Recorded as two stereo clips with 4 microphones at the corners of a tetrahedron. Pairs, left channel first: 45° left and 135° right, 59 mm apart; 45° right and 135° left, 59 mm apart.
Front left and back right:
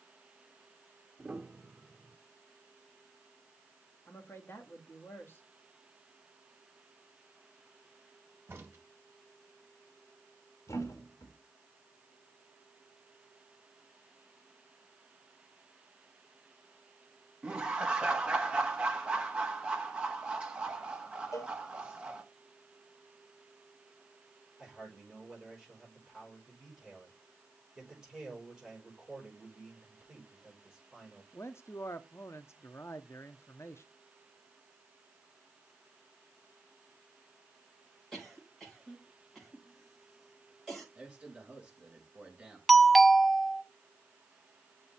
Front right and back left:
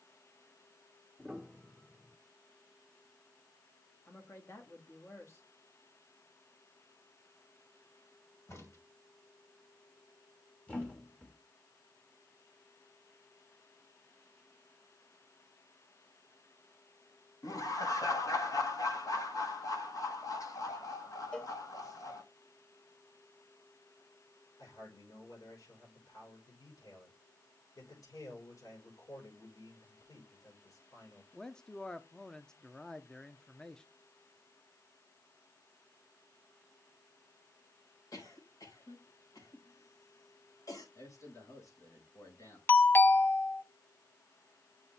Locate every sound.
1.2 s a piano: 140° right, 0.9 m
4.1 s a woman speaking: 5° right, 2 m
8.5 s a crack: 85° right, 2 m
10.7 s a thud: 25° left, 2.5 m
17.4 s laughter: 60° right, 2 m
21.3 s a cowbell: 30° left, 1.6 m
24.6 s a man speaking: 55° right, 5 m
31.3 s a man speaking: 30° left, 0.6 m
38.1 s a cough: 40° right, 5 m
41.0 s a man speaking: 65° right, 6 m
42.7 s a doorbell: 40° right, 0.6 m